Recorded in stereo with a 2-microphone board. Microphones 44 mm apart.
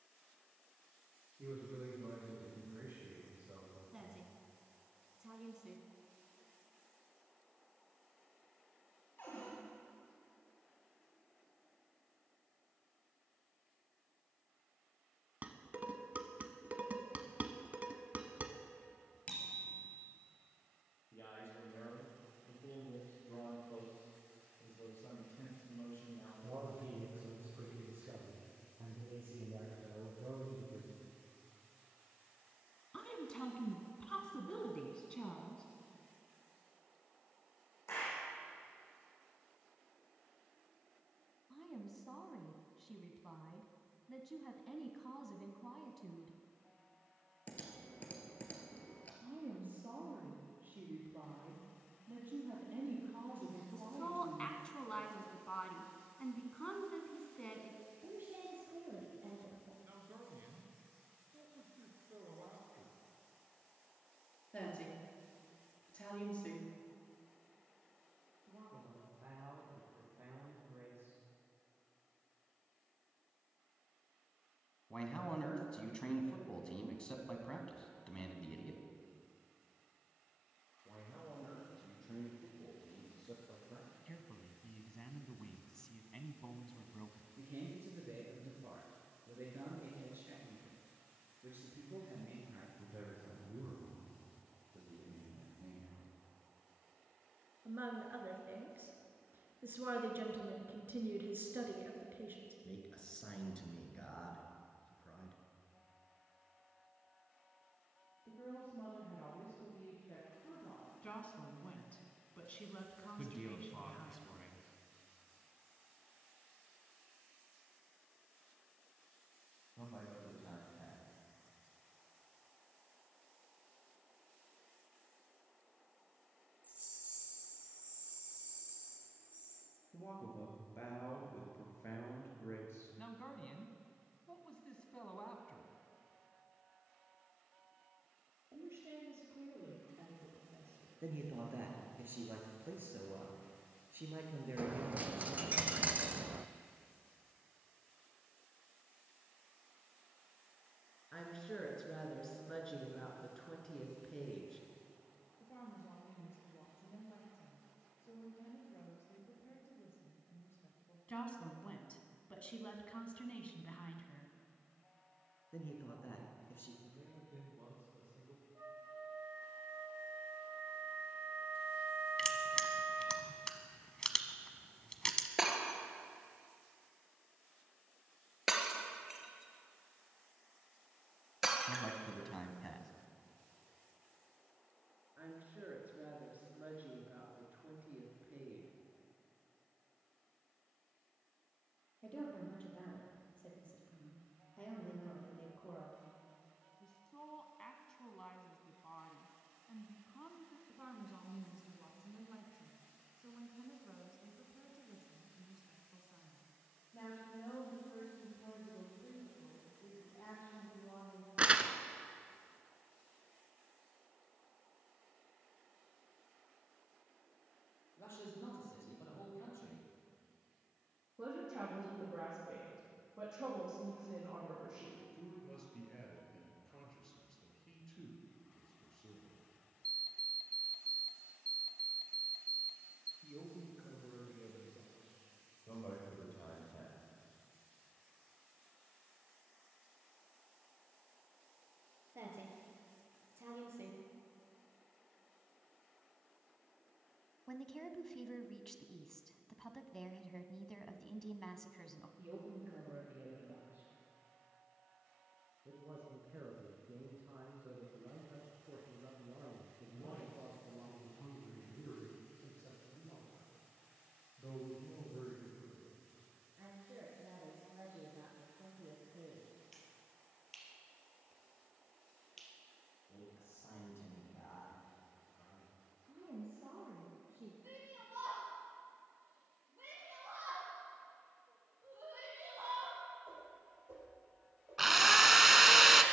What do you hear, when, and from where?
1.4 s a man speaking: 55° right (ahead or behind), 6.5 m
3.9 s a woman speaking: 10° right (ahead or behind), 1.8 m
9.2 s a cupboard door: 60° left (ahead or behind), 7.5 m
15.4 s dishes clattering: 40° right (ahead or behind), 1.0 m
19.3 s a bicycle bell: 30° left (ahead or behind), 2.5 m
21.1 s a man speaking: 65° left (ahead or behind), 6 m
26.4 s a man speaking: 65° right (ahead or behind), 4.5 m
32.9 s a woman speaking: 20° left (ahead or behind), 1.3 m
37.9 s a clap: 80° left, 7.5 m
41.5 s a woman speaking: 5° left (ahead or behind), 1.1 m
47.5 s typing on a keyboard: 35° left (ahead or behind), 2 m
49.2 s a woman speaking: 50° right (ahead or behind), 3 m
53.7 s a woman speaking: 20° left (ahead or behind), 1.7 m
58.0 s a woman speaking: 60° right (ahead or behind), 3 m
59.8 s a man speaking: 60° right (ahead or behind), 2.5 m
64.5 s a woman speaking: 35° left (ahead or behind), 4 m
68.5 s a man speaking: 60° right (ahead or behind), 6.5 m
74.9 s a man speaking: 20° left (ahead or behind), 1.7 m
80.8 s a man speaking: 5° left (ahead or behind), 4 m
84.0 s a man speaking: 15° left (ahead or behind), 1.1 m
87.4 s a man speaking: 65° right (ahead or behind), 3 m
92.8 s a man speaking: 55° right (ahead or behind), 7.5 m
97.7 s a woman speaking: 50° right (ahead or behind), 2.5 m
102.6 s a man speaking: 25° left (ahead or behind), 2.5 m
108.2 s a woman speaking: 65° left (ahead or behind), 4 m
111.0 s a woman speaking: 35° left (ahead or behind), 1.9 m
113.2 s a man speaking: centre (ahead or behind), 1.4 m
119.8 s a man speaking: 30° left (ahead or behind), 5.5 m
126.6 s a rattle: 35° right (ahead or behind), 7.5 m
129.9 s a man speaking: 65° left (ahead or behind), 3 m
133.0 s a man speaking: 25° left (ahead or behind), 1.3 m
138.5 s a woman speaking: 70° right (ahead or behind), 5.5 m
141.0 s a man speaking: 55° right (ahead or behind), 3 m
144.6 s a dropped coin: 35° right (ahead or behind), 0.8 m
151.1 s a woman speaking: 15° left (ahead or behind), 3 m
155.4 s a woman speaking: 70° left (ahead or behind), 3 m
161.1 s a woman speaking: 30° left (ahead or behind), 1.7 m
165.5 s a man speaking: 55° left (ahead or behind), 2 m
166.8 s a man speaking: 60° right (ahead or behind), 6 m
168.6 s a flute: 85° right, 4 m
172.2 s crushing: 15° left (ahead or behind), 0.9 m
175.4 s breaking glass: 10° right (ahead or behind), 2 m
181.7 s a man speaking: 5° left (ahead or behind), 1.3 m
185.2 s a woman speaking: 40° right (ahead or behind), 3 m
192.0 s a woman speaking: 30° left (ahead or behind), 4 m
196.8 s a woman speaking: 15° left (ahead or behind), 1.1 m
200.7 s a woman speaking: 15° right (ahead or behind), 2 m
206.9 s a woman speaking: 65° left (ahead or behind), 7 m
211.4 s crumpling: 30° right (ahead or behind), 0.8 m
218.0 s a man speaking: 75° left (ahead or behind), 5.5 m
221.2 s a woman speaking: 20° right (ahead or behind), 5.5 m
225.1 s a man speaking: 15° left (ahead or behind), 4 m
229.8 s an alarm clock: 25° left (ahead or behind), 0.8 m
233.2 s a man speaking: 5° right (ahead or behind), 3.5 m
235.7 s a man speaking: 45° left (ahead or behind), 6 m
242.2 s a woman speaking: 70° right (ahead or behind), 3.5 m
247.5 s a woman speaking: 10° left (ahead or behind), 1.0 m
252.2 s a man speaking: 55° right (ahead or behind), 5 m
255.7 s a man speaking: 55° right (ahead or behind), 1.9 m
259.9 s a man speaking: 65° left (ahead or behind), 6 m
266.6 s a woman speaking: 65° right (ahead or behind), 3 m
269.7 s a finger snap: 5° left (ahead or behind), 3.5 m
273.1 s a man speaking: 70° left (ahead or behind), 6.5 m
276.1 s a woman speaking: 60° right (ahead or behind), 3 m
277.6 s a shout: 65° right (ahead or behind), 7 m
283.3 s a whoosh: 55° right (ahead or behind), 7 m
284.8 s a drill: 5° right (ahead or behind), 0.9 m